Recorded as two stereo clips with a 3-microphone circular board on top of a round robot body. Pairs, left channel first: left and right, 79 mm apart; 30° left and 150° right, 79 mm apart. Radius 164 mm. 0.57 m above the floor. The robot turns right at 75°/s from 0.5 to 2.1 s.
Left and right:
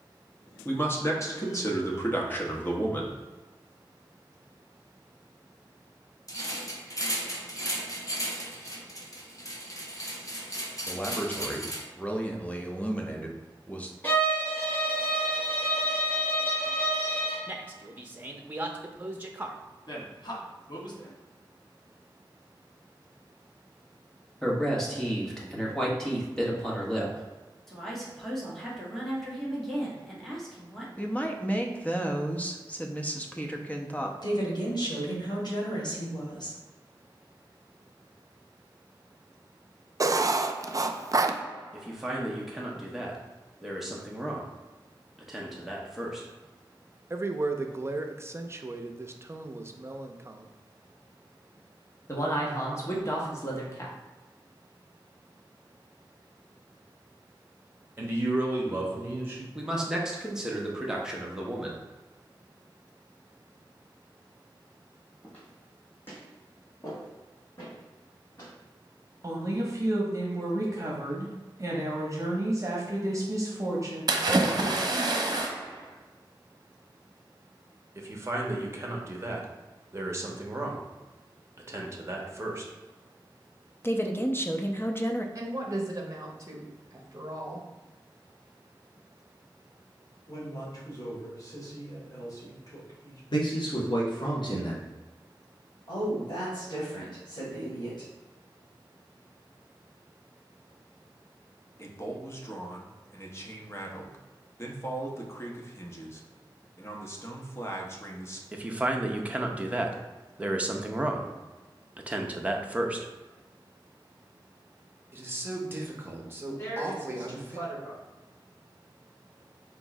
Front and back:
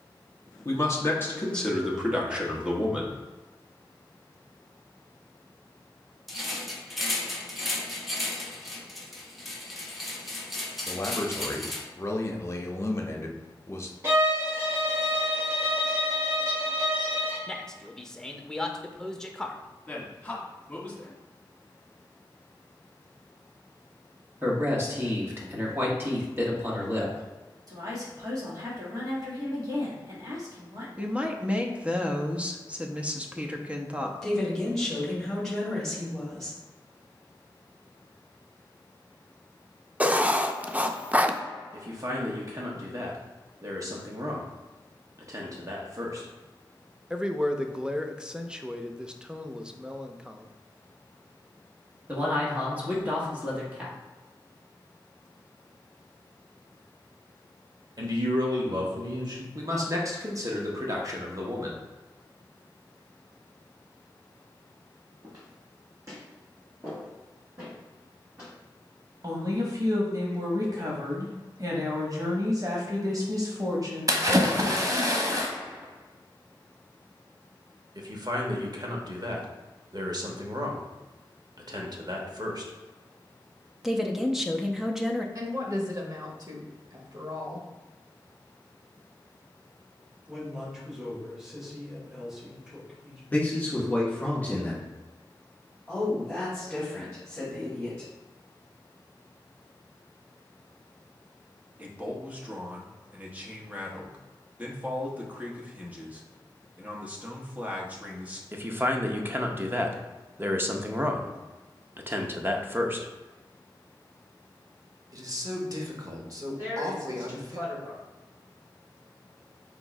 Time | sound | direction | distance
0.7 | a man speaking | 35° left | 1.2 m
6.3 | a rattle | 120° left | 1.2 m
10.9 | a man speaking | 30° left | 1.0 m
14.0 | a violin | 155° left | 1.7 m
17.5 | a man speaking | 45° right | 0.7 m
19.9 | a man speaking | 105° left | 1.8 m
24.4 | a man speaking | 170° left | 1.6 m
27.7 | a woman speaking | 175° left | 1.7 m
31.0 | a woman speaking | 150° left | 0.9 m
34.2 | a woman speaking | 115° left | 1.9 m
40.0 | writing | 85° right | 0.5 m
41.7 | a man speaking | 175° right | 0.9 m
47.1 | a man speaking | 80° right | 0.7 m
52.1 | a man speaking | 140° left | 1.1 m
58.0 | a man speaking | 150° right | 1.6 m
59.5 | a man speaking | 170° right | 1.0 m
65.2 | footsteps | 165° left | 1.1 m
69.2 | a woman speaking | 125° right | 1.3 m
74.1 | a splash | 115° right | 1.0 m
78.0 | a man speaking | 140° right | 1.1 m
83.8 | a woman speaking | 130° left | 0.7 m
85.3 | a woman speaking | 130° right | 1.1 m
90.3 | a man speaking | 130° left | 2 m
93.3 | a man speaking | 100° left | 1.7 m
95.9 | a woman speaking | 110° left | 1.9 m
101.8 | a man speaking | 140° left | 1.1 m
108.5 | a man speaking | 140° right | 0.8 m
115.1 | a man speaking | 140° right | 1.1 m
116.6 | a woman speaking | 155° left | 2 m